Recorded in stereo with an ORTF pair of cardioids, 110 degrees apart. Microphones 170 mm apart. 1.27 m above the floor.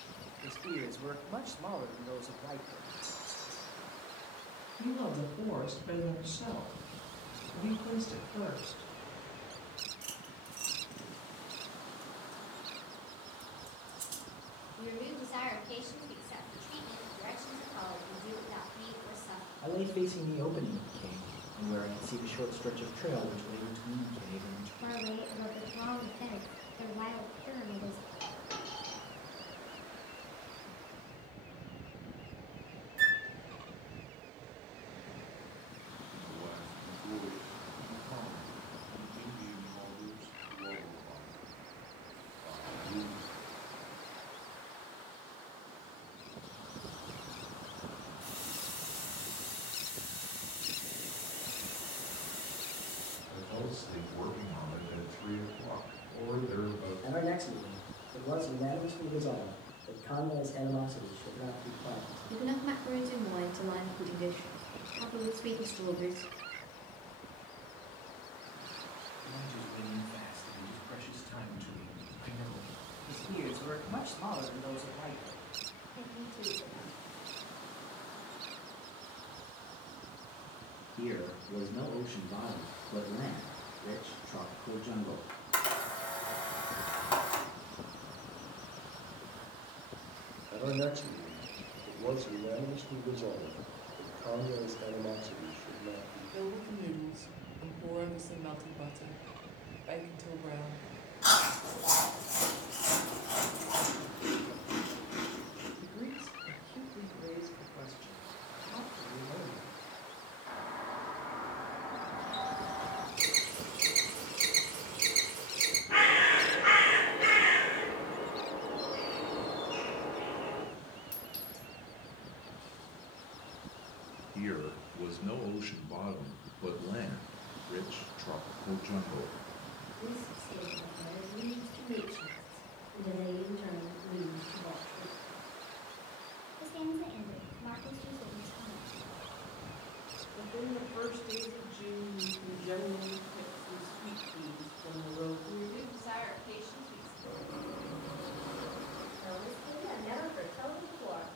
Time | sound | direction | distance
0.4 | a man speaking | 20° right | 0.6 m
3.0 | a bell | 15° left | 1.0 m
4.8 | a woman speaking | 50° left | 2.5 m
10.0 | cutlery clinking | 60° right | 1.0 m
14.8 | a woman speaking | 45° left | 1.5 m
19.6 | a man speaking | 35° left | 1.3 m
24.8 | a woman speaking | 50° left | 0.7 m
28.2 | a dropped coin | 50° left | 2 m
33.0 | a flute | 65° right | 0.7 m
36.1 | a man speaking | 50° right | 0.9 m
42.6 | an explosion | 30° left | 1.0 m
48.2 | a running tap | 65° left | 2.5 m
53.3 | a man speaking | 60° left | 2.5 m
57.0 | a man speaking | 50° left | 1.8 m
62.3 | a woman speaking | 55° right | 1.0 m
69.2 | a man speaking | 70° left | 1.9 m
73.1 | a man speaking | 15° left | 1.3 m
76.0 | a woman speaking | 15° left | 0.8 m
81.0 | a man speaking | 70° left | 1.2 m
85.3 | a camera shutter | 30° left | 1.1 m
90.5 | a man speaking | 40° right | 0.8 m
96.3 | a woman speaking | 45° right | 0.8 m
101.2 | chewing | 45° left | 1.4 m
105.8 | a man speaking | 25° left | 1.2 m
110.5 | a doorbell | 60° left | 1.8 m
113.2 | an alarm | 50° right | 0.7 m
115.9 | a bird | 60° left | 2 m
121.1 | a clink | 55° left | 1.7 m
124.3 | a man speaking | 60° left | 0.6 m
130.0 | a woman speaking | 70° left | 2.5 m
136.6 | a woman speaking | 35° left | 1.1 m
140.4 | a woman speaking | 45° left | 1.3 m
145.4 | a woman speaking | 55° left | 2 m
147.2 | writing | 60° left | 1.9 m
149.2 | a woman speaking | 60° left | 2 m